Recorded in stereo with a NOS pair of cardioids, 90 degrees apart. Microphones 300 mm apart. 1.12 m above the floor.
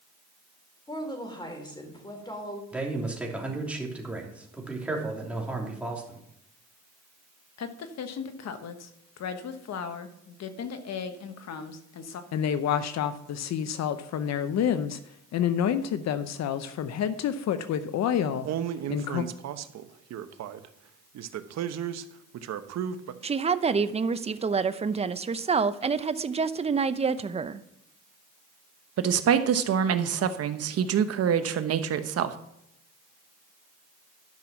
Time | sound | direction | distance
0.9 | a woman speaking | 15° left | 4 m
2.7 | a man speaking | 5° right | 3 m
7.6 | a woman speaking | 70° left | 1.3 m
12.3 | a woman speaking | 70° left | 0.7 m
18.2 | a man speaking | 70° right | 1.0 m
23.2 | a woman speaking | 20° right | 0.7 m
29.0 | a woman speaking | 60° right | 1.1 m